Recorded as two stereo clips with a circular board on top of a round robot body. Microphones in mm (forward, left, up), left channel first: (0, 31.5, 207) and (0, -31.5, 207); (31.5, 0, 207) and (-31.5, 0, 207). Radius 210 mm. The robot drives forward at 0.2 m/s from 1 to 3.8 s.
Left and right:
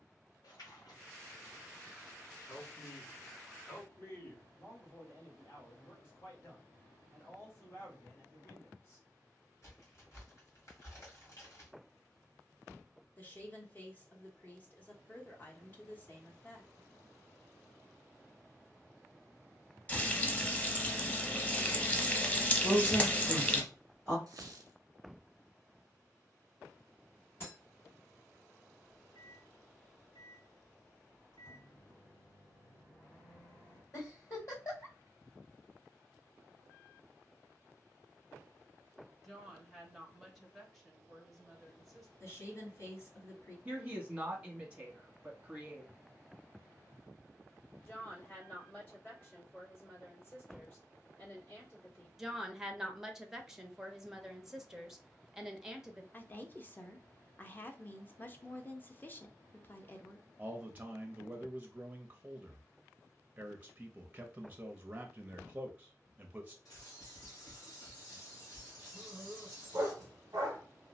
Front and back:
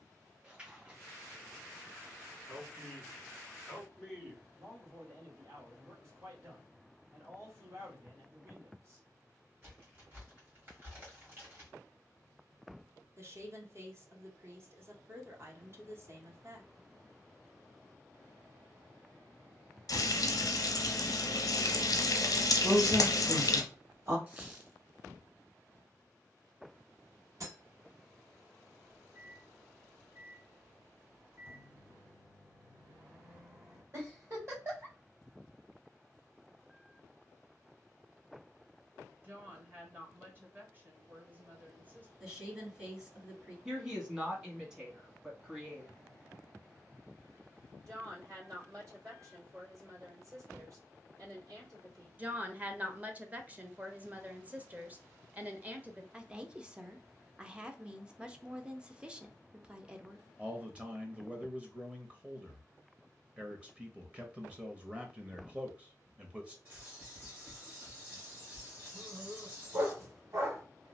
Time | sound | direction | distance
0.4 | a splash | 105° left | 0.9 m
2.5 | a man speaking | 95° left | 1.7 m
4.6 | a man speaking | 135° left | 1.8 m
9.6 | a crack | 125° left | 1.7 m
13.2 | a woman speaking | 145° left | 1.2 m
19.9 | frying | 25° left | 0.6 m
22.6 | a woman speaking | 170° left | 1.7 m
24.3 | a squeak | 110° right | 0.8 m
27.4 | breaking glass | 145° left | 1.3 m
28.8 | a microwave | 105° left | 1.2 m
33.9 | a giggle | 135° left | 2.0 m
39.2 | a woman speaking | 175° right | 1.3 m
42.2 | a woman speaking | 120° left | 1.9 m
43.6 | a woman speaking | 120° right | 1.3 m
47.9 | a woman speaking | 150° left | 1.9 m
52.2 | a woman speaking | 160° right | 0.8 m
56.1 | a woman speaking | 115° left | 0.7 m
60.4 | a man speaking | 130° right | 0.7 m
66.7 | a bird | 115° left | 1.7 m
68.9 | a dog barking | 130° right | 0.9 m